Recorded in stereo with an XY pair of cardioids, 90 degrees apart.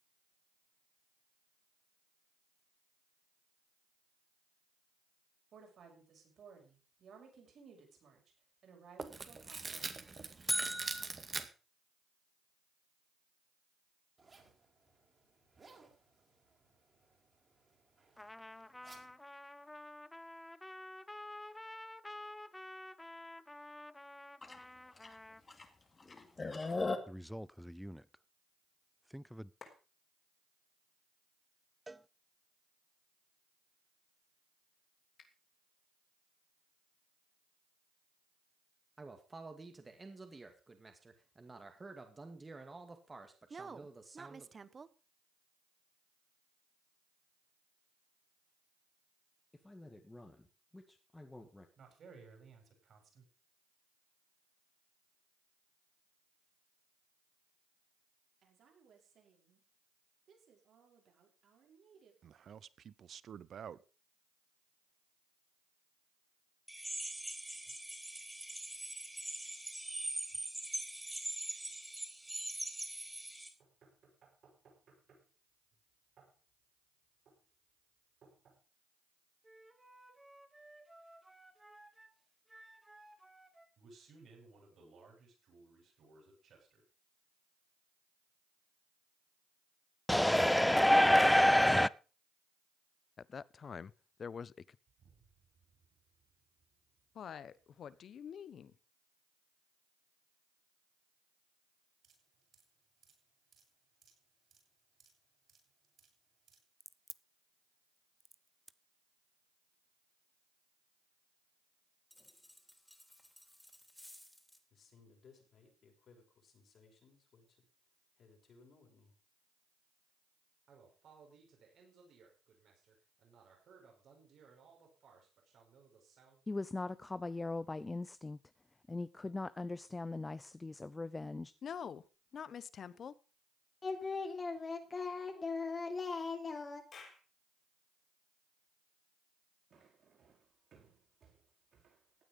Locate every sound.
5.5 s a woman speaking: 60° right, 6.5 m
9.0 s chewing: 30° right, 2 m
10.5 s a buzzer: 5° left, 1.3 m
14.2 s a zipper: 35° right, 4.5 m
18.2 s a trumpet: 15° left, 0.7 m
24.4 s chewing: 35° left, 2.5 m
27.1 s a man speaking: straight ahead, 0.6 m
29.6 s a clap: 50° left, 4.5 m
31.9 s a cowbell: 15° right, 0.5 m
35.2 s a finger snap: 65° left, 2.5 m
39.0 s a man speaking: 20° right, 2 m
43.5 s a woman speaking: 35° right, 1.2 m
49.5 s a man speaking: 15° left, 2 m
51.8 s a man speaking: 60° right, 8 m
58.4 s a woman speaking: 65° right, 5.5 m
62.2 s a man speaking: 60° right, 0.8 m
66.7 s a drill: 5° right, 4 m
73.6 s knocking: 55° right, 7 m
79.4 s a flute: 10° right, 3 m
83.8 s a man speaking: 60° right, 8.5 m
90.1 s a shout: 10° left, 0.5 m
93.2 s a man speaking: 50° left, 0.6 m
94.9 s an explosion: 55° right, 7 m
97.2 s a woman speaking: 65° left, 1.0 m
102.0 s dripping: 65° right, 9.5 m
106.8 s a crack: 15° right, 0.7 m
112.1 s a dropped coin: 10° left, 3.5 m
114.7 s a man speaking: 65° left, 6 m
120.7 s a man speaking: 65° right, 5.5 m
126.5 s a woman speaking: 25° left, 0.6 m
131.6 s a woman speaking: 60° left, 0.9 m
133.8 s singing: 35° left, 3 m
136.9 s a clap: 60° left, 5.5 m
139.7 s footsteps: 60° right, 7 m